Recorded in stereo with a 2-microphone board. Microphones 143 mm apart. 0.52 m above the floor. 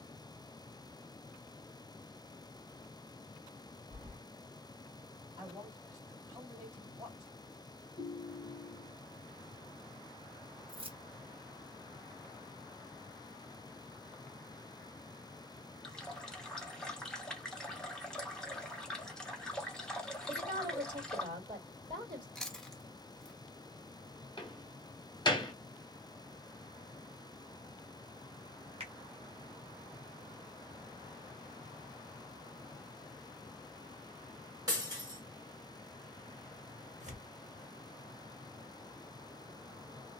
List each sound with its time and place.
3.9 s keys jangling: 25° right (ahead or behind), 2 m
5.4 s a man speaking: 20° right (ahead or behind), 2.5 m
8.0 s a ringtone: 60° left (ahead or behind), 0.8 m
10.7 s keys jangling: 35° right (ahead or behind), 0.7 m
15.8 s a running tap: 5° left (ahead or behind), 0.8 m
20.3 s a woman speaking: 30° right (ahead or behind), 2 m
22.4 s chewing: 5° left (ahead or behind), 0.7 m
24.4 s a door slam: 30° left (ahead or behind), 0.7 m
28.8 s a finger snap: 40° right (ahead or behind), 1.1 m
34.7 s breaking glass: 25° right (ahead or behind), 1.6 m
37.0 s tearing paper: 50° right (ahead or behind), 0.9 m